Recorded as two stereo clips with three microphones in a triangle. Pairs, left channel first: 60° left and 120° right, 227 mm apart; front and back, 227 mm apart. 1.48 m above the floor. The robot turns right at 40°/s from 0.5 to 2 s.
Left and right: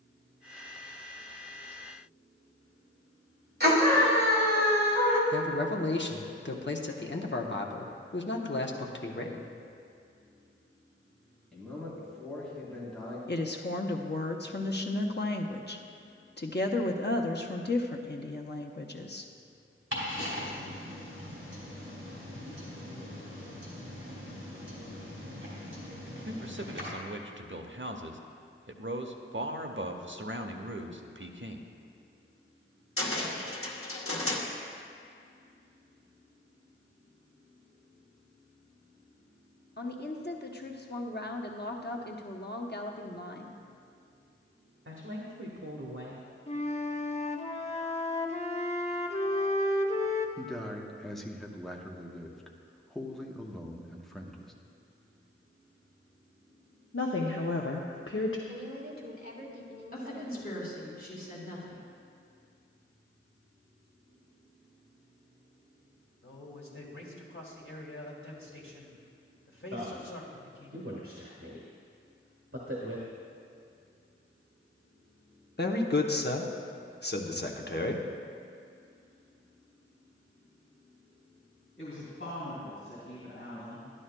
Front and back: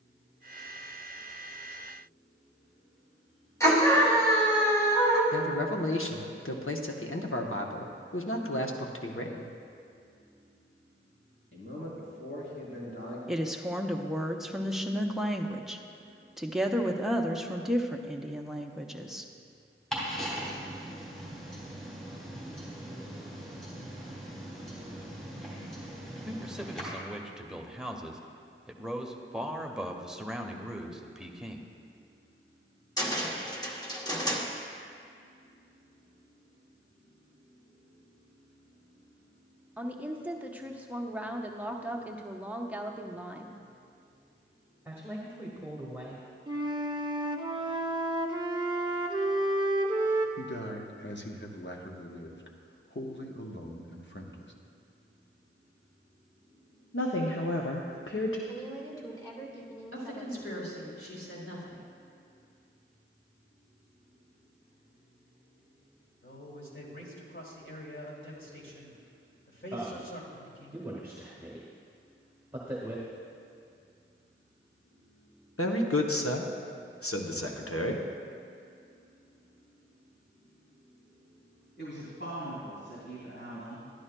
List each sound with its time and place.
3.6 s a scream: 75° right, 2.5 m
5.3 s a man speaking: 20° left, 0.9 m
11.5 s a man speaking: 25° right, 3.5 m
13.3 s a woman speaking: 90° left, 0.6 m
19.9 s ticking: 90° right, 2.5 m
26.3 s a man speaking: 95° right, 0.7 m
33.0 s a cupboard door: 75° left, 1.0 m
39.8 s a woman speaking: 95° left, 0.8 m
44.9 s a woman speaking: 100° right, 0.9 m
46.5 s a flute: 110° left, 0.6 m
50.4 s a man speaking: 30° right, 0.9 m
56.9 s a woman speaking: 30° left, 0.7 m
58.5 s a woman speaking: 75° right, 1.7 m
59.9 s a woman speaking: 10° left, 3.5 m
66.2 s a man speaking: 30° left, 2 m
69.7 s a man speaking: 100° right, 1.3 m
75.6 s a man speaking: 15° left, 0.8 m
81.8 s a woman speaking: 25° left, 2.5 m